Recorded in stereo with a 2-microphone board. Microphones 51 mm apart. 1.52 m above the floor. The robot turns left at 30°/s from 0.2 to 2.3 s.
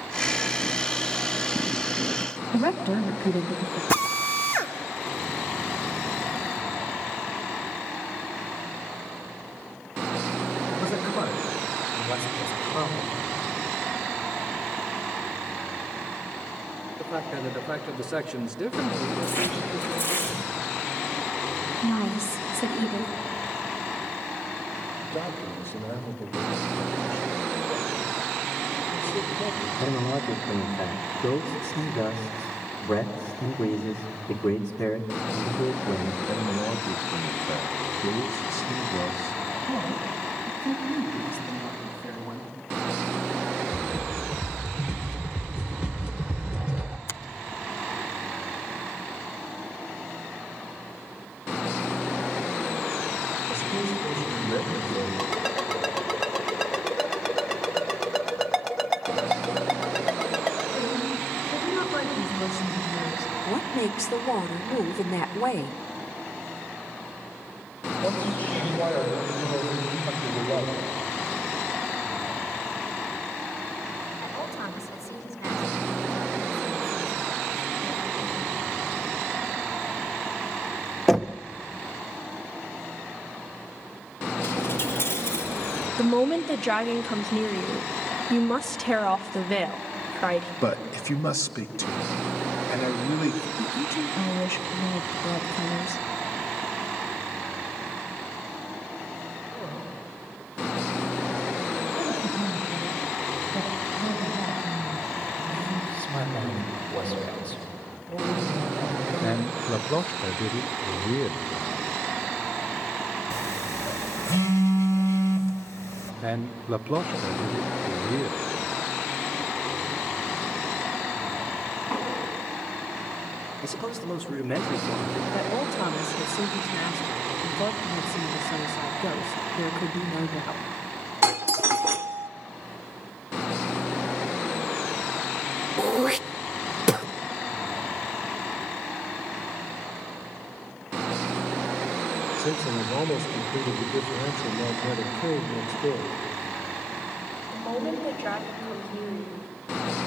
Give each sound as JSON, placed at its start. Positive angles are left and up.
{"t": 2.5, "sound": "a woman speaking", "side_deg": 55, "distance_m": 1.3}
{"t": 3.9, "sound": "a drill", "side_deg": 45, "distance_m": 1.4}
{"t": 10.7, "sound": "a man speaking", "side_deg": 40, "distance_m": 4.5}
{"t": 17.0, "sound": "a man speaking", "side_deg": -15, "distance_m": 3.0}
{"t": 19.2, "sound": "tearing paper", "side_deg": 45, "distance_m": 8.0}
{"t": 21.8, "sound": "a woman speaking", "side_deg": 60, "distance_m": 2.5}
{"t": 25.0, "sound": "a man speaking", "side_deg": 55, "distance_m": 3.5}
{"t": 29.8, "sound": "a man speaking", "side_deg": 85, "distance_m": 1.8}
{"t": 36.3, "sound": "a man speaking", "side_deg": 80, "distance_m": 1.3}
{"t": 39.7, "sound": "a man speaking", "side_deg": 50, "distance_m": 7.5}
{"t": 43.7, "sound": "a rattle", "side_deg": -20, "distance_m": 0.9}
{"t": 47.1, "sound": "a finger snap", "side_deg": 55, "distance_m": 0.6}
{"t": 53.5, "sound": "a man speaking", "side_deg": 55, "distance_m": 8.0}
{"t": 55.2, "sound": "a ringtone", "side_deg": 0, "distance_m": 5.0}
{"t": 60.7, "sound": "a woman speaking", "side_deg": 90, "distance_m": 7.0}
{"t": 63.5, "sound": "a woman speaking", "side_deg": 65, "distance_m": 1.1}
{"t": 68.0, "sound": "a man speaking", "side_deg": 30, "distance_m": 6.5}
{"t": 74.2, "sound": "a woman speaking", "side_deg": 85, "distance_m": 5.0}
{"t": 81.1, "sound": "knocking", "side_deg": 5, "distance_m": 0.6}
{"t": 84.4, "sound": "a dropped coin", "side_deg": 55, "distance_m": 5.5}
{"t": 86.0, "sound": "a woman speaking", "side_deg": 5, "distance_m": 0.8}
{"t": 90.6, "sound": "a man speaking", "side_deg": 75, "distance_m": 1.3}
{"t": 93.6, "sound": "a woman speaking", "side_deg": 65, "distance_m": 1.3}
{"t": 99.5, "sound": "a man speaking", "side_deg": 20, "distance_m": 5.5}
{"t": 102.0, "sound": "a man speaking", "side_deg": 85, "distance_m": 9.0}
{"t": 105.4, "sound": "a man speaking", "side_deg": 25, "distance_m": 8.5}
{"t": 109.2, "sound": "a man speaking", "side_deg": 25, "distance_m": 0.6}
{"t": 113.3, "sound": "a phone buzzing", "side_deg": 75, "distance_m": 4.5}
{"t": 116.2, "sound": "a man speaking", "side_deg": -30, "distance_m": 0.7}
{"t": 121.9, "sound": "a clink", "side_deg": 40, "distance_m": 9.0}
{"t": 123.6, "sound": "a man speaking", "side_deg": 10, "distance_m": 2.0}
{"t": 125.3, "sound": "a woman speaking", "side_deg": 85, "distance_m": 2.0}
{"t": 131.2, "sound": "a doorbell", "side_deg": -55, "distance_m": 0.6}
{"t": 135.8, "sound": "throat clearing", "side_deg": -10, "distance_m": 0.5}
{"t": 142.4, "sound": "a man speaking", "side_deg": 85, "distance_m": 2.0}
{"t": 147.5, "sound": "a woman speaking", "side_deg": 35, "distance_m": 4.5}